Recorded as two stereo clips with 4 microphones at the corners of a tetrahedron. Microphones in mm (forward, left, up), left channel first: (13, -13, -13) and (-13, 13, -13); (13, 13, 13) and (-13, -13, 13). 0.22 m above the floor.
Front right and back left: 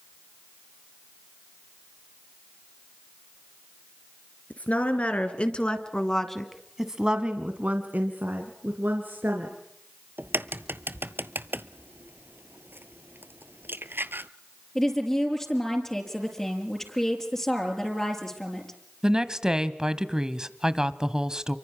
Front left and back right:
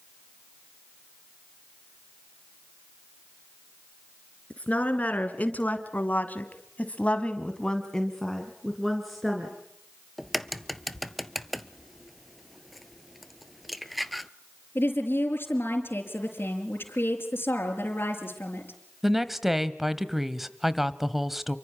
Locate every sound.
4.5 s a woman speaking: 5° right, 4 m; by 9.5 s 135° left, 4 m
10.2 s a crack: 135° left, 0.8 m
14.8 s a woman speaking: 30° left, 5 m
19.0 s a woman speaking: 150° left, 1.1 m